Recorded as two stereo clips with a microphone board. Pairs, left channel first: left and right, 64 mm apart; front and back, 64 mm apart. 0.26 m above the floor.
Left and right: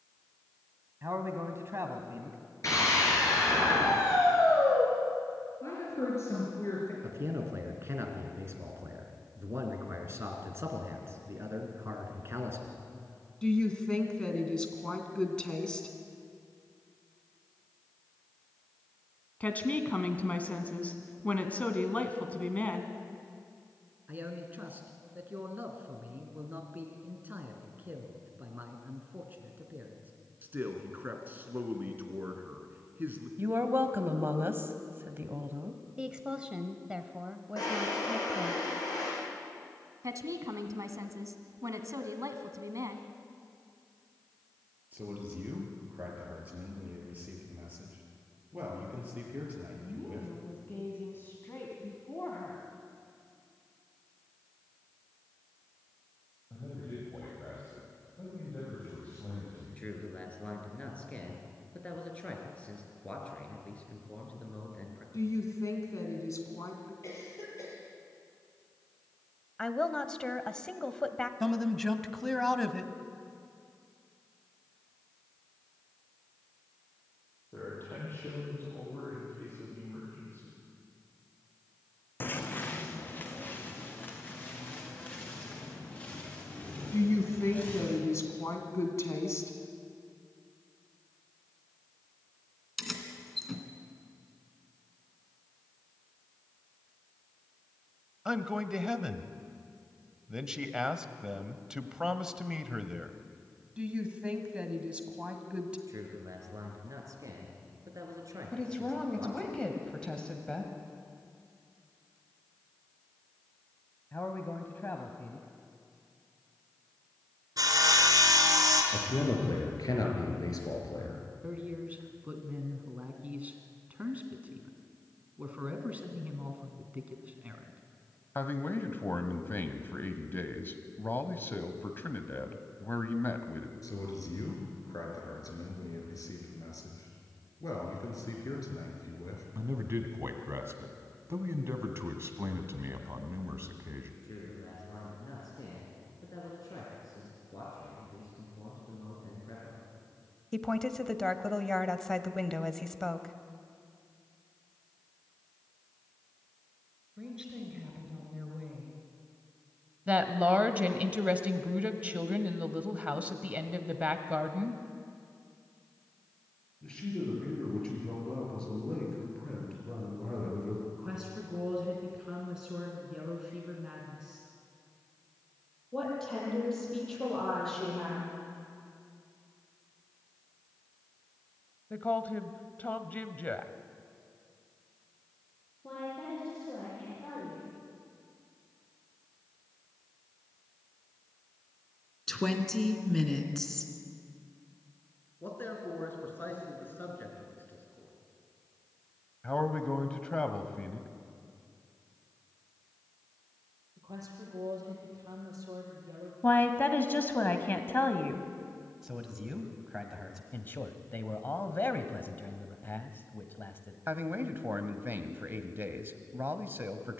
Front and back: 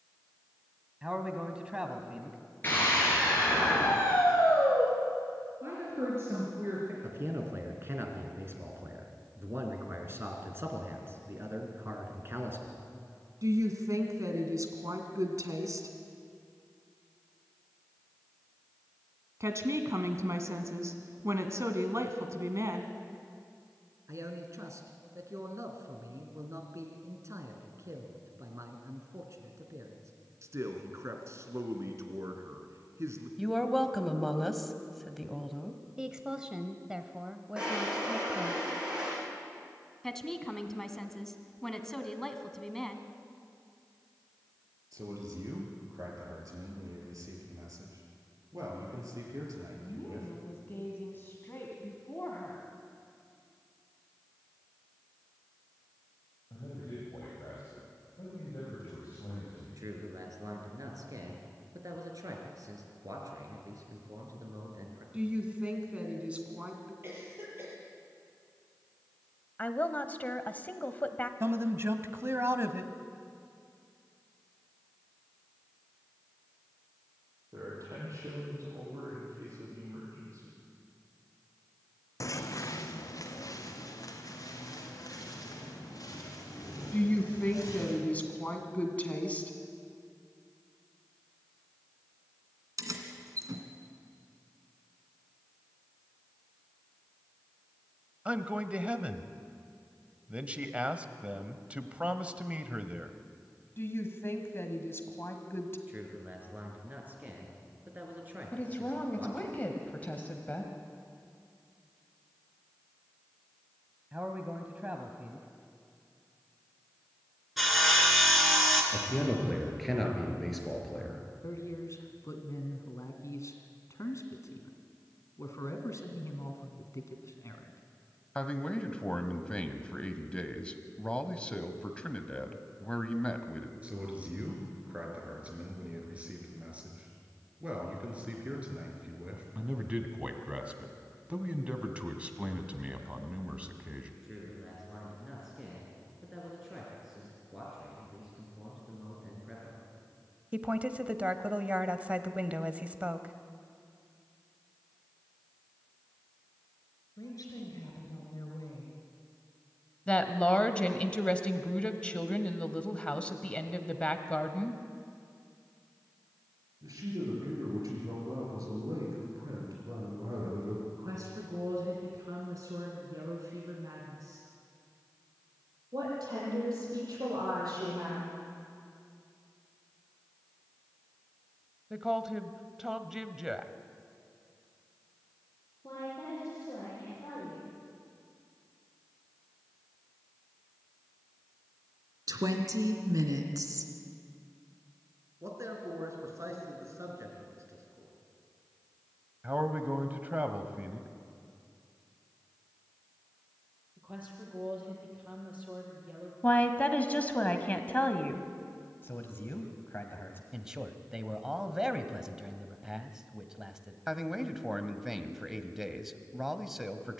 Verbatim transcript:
How are we going to travel, Felix? I have heard some queer things. A piano player cannot be a baseball player. The one requires soft and supple hands, the other hard and calloused ones. Do you think that it is quite good taste? Catch me coming to my senses when it's so delightful to be mad. I only trust that your love for me will not be entirely killed by my unfortunate appearance. Still he crept slowly toward her, his lips. You are welcome among us, said the old oak. The expulsion, therefore, was not to take place. Catch me coming to my senses when it's so delightful to be mad. So it is you? Cried the herdsman when he had received the message. Well, you can sleep here tonight if you wish. Miriam was gazing straight before her. I never did quite grasp it. Let me endeavor to explain it to you. True, Aslan did not skin, but that was a trifle, since the quatrain at least conformed to the mode then. Pr- Do you think that it is quite good? I will not stir a single foot back. Some of them jumped clear out of it. There are ten shillings over in case of emergency. Do you think that it is quite good taste? I'm going to heaven. Then she asked them to promise to meet her there. Do you think that it is quite good? T- True, Aslan did not skin, but that was a trifle. But it's wrong, it's wicked, protested Beth. How are we going to travel, Felix? A piano player cannot be a baseball player. Courtiers, footmen, lackeys, turnspits even, were forever sending him off on ridiculous errands. Having waited for him in vain for eighty days, Raleigh sailed for Trinidad, where he met with it. So it is you? Cried the herdsman when he had received the message. Well, you can sleep here tonight if you wish. I never did quite grasp it, though he endeavored to explain it to me upon numerous occasions. True, Aslan did not skin, but that was a trifle, since the quatrain at least conformed to the mode then prevalent. He pointed to the dark little yard outside the window as he spoke. Strange thing happened on their way. That large and interesting brood of children in the little house at the end of the back garden? The sheet of the paper which he held up was a lake of print running right under the... Quest for gold had become a sort of yellow fever madness. What tender, speechful eyes she had! They called him Tom Jim Jack. Why, that is just what I can't tell you. Twenty minutes. What therefore is precisely the subject of this discourse? How are we going to travel, Phoenix? The quest for gold had become a sort of yellow... Why, that is just what I can't tell you. So it is you? Cried the herdsman. In short, they were all very pleasant during the repast, which lasted... Having waited for him in vain for eighty days, Raleigh sailed for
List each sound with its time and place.
1.0 s a man speaking: 110° right, 2 m
2.6 s a scream: 60° left, 4.5 m
5.6 s a woman speaking: 130° left, 4 m
7.0 s a man speaking: 135° right, 3 m
13.4 s a woman speaking: 165° left, 2.5 m
19.4 s a woman speaking: 155° left, 1.9 m
24.1 s a man speaking: 150° right, 2.5 m
30.4 s a man speaking: 145° right, 2.5 m
33.4 s a woman speaking: 90° right, 1.5 m
36.0 s a woman speaking: 130° right, 0.9 m
37.6 s a drawer: 105° left, 7 m
40.0 s a woman speaking: 80° right, 1.8 m
44.9 s a man speaking: 155° right, 4 m
49.8 s a woman speaking: 50° left, 2 m
56.5 s a man speaking: 25° left, 8.5 m
59.8 s a man speaking: 160° left, 3.5 m
65.1 s a woman speaking: 110° left, 3 m
67.0 s a cough: 130° left, 7.5 m
69.6 s a woman speaking: 25° left, 1.0 m
71.4 s a man speaking: 175° left, 1.2 m
77.5 s a man speaking: 145° left, 9.5 m
82.2 s footsteps: 30° left, 1.0 m
86.9 s a woman speaking: 60° left, 2.5 m
92.8 s keys jangling: straight behind, 2 m
98.2 s a man speaking: 150° right, 1.0 m
103.8 s a woman speaking: 25° right, 1.8 m
105.9 s a man speaking: 120° right, 4 m
108.5 s a woman speaking: 30° left, 1.7 m
114.1 s a man speaking: 125° left, 1.3 m
117.6 s sawing: 90° right, 3.5 m
118.9 s a man speaking: 90° left, 4 m
121.4 s a man speaking: 25° right, 2.5 m
128.3 s a man speaking: 60° left, 1.4 m
133.8 s a man speaking: 110° left, 4.5 m
139.6 s a man speaking: 115° right, 1.7 m
144.2 s a man speaking: 95° left, 4.5 m
150.5 s a woman speaking: 160° left, 0.9 m
157.2 s a woman speaking: 5° right, 4 m
160.1 s a woman speaking: 50° right, 1.0 m
166.8 s a man speaking: 170° left, 5 m
170.9 s a woman speaking: 170° right, 2.5 m
175.9 s a woman speaking: 175° left, 8.5 m
181.9 s a woman speaking: 105° left, 1.0 m
185.8 s a woman speaking: 40° left, 7.5 m
192.3 s a woman speaking: 175° left, 2.5 m
195.4 s a man speaking: 145° left, 4 m
199.4 s a man speaking: 145° left, 1.4 m
204.0 s a woman speaking: 115° right, 6 m
206.4 s a woman speaking: 50° left, 1.6 m
209.0 s a man speaking: 15° right, 1.5 m
210.5 s a man speaking: 110° left, 1.3 m
214.1 s a man speaking: 100° right, 1.2 m